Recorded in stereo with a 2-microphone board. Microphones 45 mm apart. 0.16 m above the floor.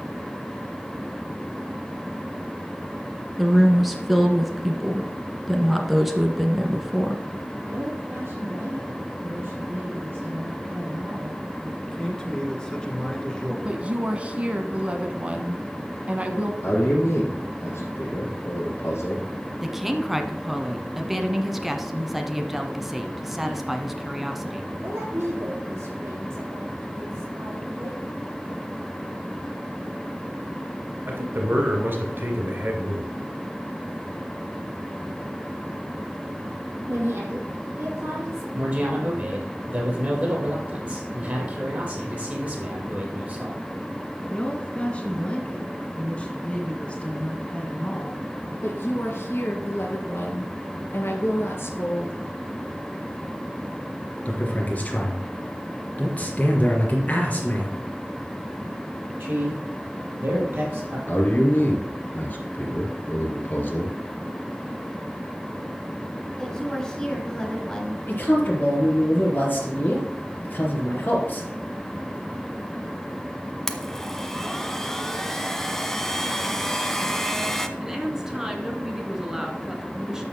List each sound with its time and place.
3.4 s a woman speaking: centre (ahead or behind), 1.7 m
7.7 s a woman speaking: 50° right (ahead or behind), 3 m
11.9 s a man speaking: 20° left (ahead or behind), 2 m
13.7 s a woman speaking: 30° right (ahead or behind), 1.2 m
16.6 s a man speaking: 65° left (ahead or behind), 4.5 m
19.6 s a woman speaking: 5° right (ahead or behind), 1.2 m
24.8 s a woman speaking: 65° right (ahead or behind), 5 m
31.1 s a man speaking: 50° right (ahead or behind), 2.5 m
36.9 s a woman speaking: 65° right (ahead or behind), 5.5 m
38.5 s a man speaking: 40° right (ahead or behind), 4.5 m
44.3 s a woman speaking: 25° left (ahead or behind), 1.8 m
48.6 s a woman speaking: 60° left (ahead or behind), 2.5 m
54.2 s a man speaking: 35° left (ahead or behind), 3 m
59.2 s a man speaking: 55° right (ahead or behind), 5 m
61.1 s a man speaking: 45° left (ahead or behind), 2.5 m
66.4 s a woman speaking: 15° left (ahead or behind), 2.5 m
68.1 s a man speaking: 50° left (ahead or behind), 3.5 m
73.7 s a blender: 10° left (ahead or behind), 0.9 m
77.8 s a woman speaking: 10° right (ahead or behind), 2 m